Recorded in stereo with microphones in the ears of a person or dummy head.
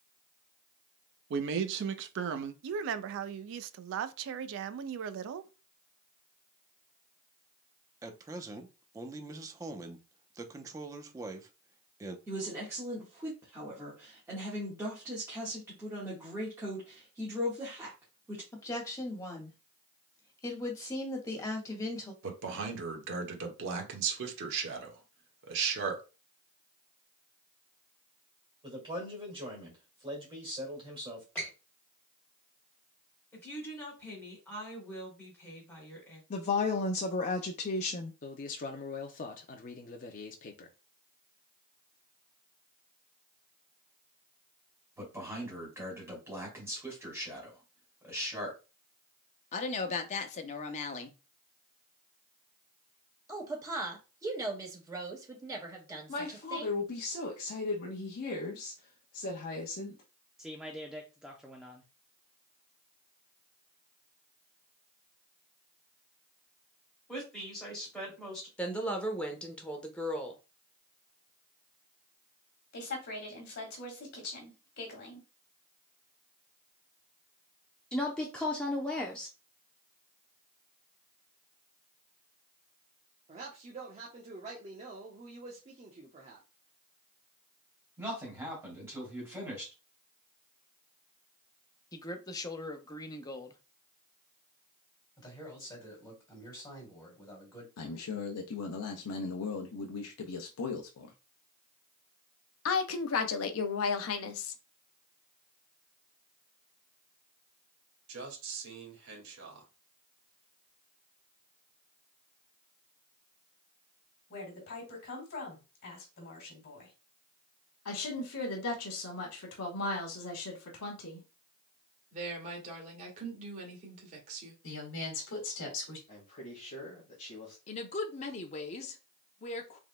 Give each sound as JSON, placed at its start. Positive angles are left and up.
{"t": 1.3, "sound": "a man speaking", "side_deg": -65, "distance_m": 0.6}
{"t": 2.6, "sound": "a woman speaking", "side_deg": -75, "distance_m": 0.5}
{"t": 8.0, "sound": "a man speaking", "side_deg": -15, "distance_m": 0.7}
{"t": 12.3, "sound": "a woman speaking", "side_deg": -15, "distance_m": 1.5}
{"t": 18.5, "sound": "a woman speaking", "side_deg": 15, "distance_m": 1.4}
{"t": 22.2, "sound": "a man speaking", "side_deg": -65, "distance_m": 1.4}
{"t": 28.6, "sound": "a man speaking", "side_deg": -25, "distance_m": 2.0}
{"t": 31.4, "sound": "a squeak", "side_deg": 5, "distance_m": 3.0}
{"t": 33.3, "sound": "a woman speaking", "side_deg": 10, "distance_m": 2.5}
{"t": 36.3, "sound": "a woman speaking", "side_deg": 40, "distance_m": 0.5}
{"t": 38.2, "sound": "a man speaking", "side_deg": 40, "distance_m": 0.5}
{"t": 45.0, "sound": "a man speaking", "side_deg": -15, "distance_m": 2.5}
{"t": 49.5, "sound": "a woman speaking", "side_deg": 40, "distance_m": 0.8}
{"t": 53.3, "sound": "a woman speaking", "side_deg": -15, "distance_m": 1.7}
{"t": 56.1, "sound": "a woman speaking", "side_deg": 45, "distance_m": 1.0}
{"t": 60.4, "sound": "a man speaking", "side_deg": -5, "distance_m": 0.6}
{"t": 67.1, "sound": "a woman speaking", "side_deg": 0, "distance_m": 3.0}
{"t": 68.6, "sound": "a woman speaking", "side_deg": 5, "distance_m": 0.9}
{"t": 72.7, "sound": "a woman speaking", "side_deg": 55, "distance_m": 2.5}
{"t": 77.9, "sound": "a woman speaking", "side_deg": 5, "distance_m": 0.6}
{"t": 83.3, "sound": "a man speaking", "side_deg": -35, "distance_m": 0.9}
{"t": 88.0, "sound": "a man speaking", "side_deg": -15, "distance_m": 3.0}
{"t": 91.9, "sound": "a man speaking", "side_deg": 20, "distance_m": 0.6}
{"t": 95.2, "sound": "a man speaking", "side_deg": 15, "distance_m": 2.5}
{"t": 97.8, "sound": "a man speaking", "side_deg": 85, "distance_m": 0.7}
{"t": 102.7, "sound": "a woman speaking", "side_deg": 80, "distance_m": 0.8}
{"t": 108.1, "sound": "a man speaking", "side_deg": -75, "distance_m": 1.9}
{"t": 114.3, "sound": "a woman speaking", "side_deg": 50, "distance_m": 2.5}
{"t": 117.8, "sound": "a woman speaking", "side_deg": 80, "distance_m": 1.4}
{"t": 122.1, "sound": "a woman speaking", "side_deg": -35, "distance_m": 1.9}
{"t": 124.6, "sound": "a woman speaking", "side_deg": 65, "distance_m": 1.9}
{"t": 126.1, "sound": "a man speaking", "side_deg": 40, "distance_m": 1.7}
{"t": 127.7, "sound": "a woman speaking", "side_deg": 35, "distance_m": 0.6}